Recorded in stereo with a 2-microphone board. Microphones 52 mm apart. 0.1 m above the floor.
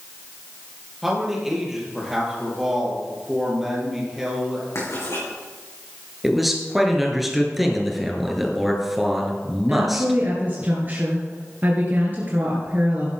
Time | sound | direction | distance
1.0 | a man speaking | 5° right (ahead or behind) | 3.5 m
4.8 | writing | 70° left (ahead or behind) | 4.5 m
6.2 | a man speaking | 5° right (ahead or behind) | 1.8 m
9.7 | a woman speaking | 35° right (ahead or behind) | 2 m